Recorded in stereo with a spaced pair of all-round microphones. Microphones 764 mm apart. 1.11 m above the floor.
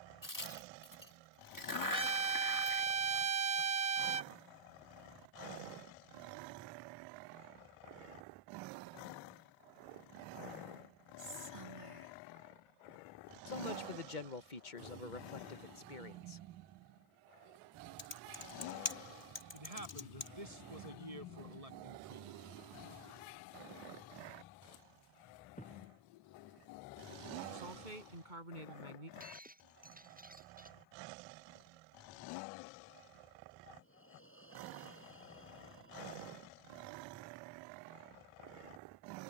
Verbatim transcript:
So much for the general features of a reflective experience. It happened that this was a year for electing people. Sulfate and carbonated magnesium.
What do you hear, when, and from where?
0.2 s a crack: 25° left (ahead or behind)
1.9 s a trumpet: 45° right (ahead or behind)
11.2 s whispering: 45° right (ahead or behind)
13.5 s a man speaking: 75° left (ahead or behind)
18.0 s typing on a keyboard: 35° left (ahead or behind)
19.5 s a man speaking: 50° right (ahead or behind)
25.6 s a thud: 10° left (ahead or behind)
27.5 s a woman speaking: 85° right
29.2 s breaking glass: 10° right (ahead or behind)
33.8 s breathing: 15° left (ahead or behind)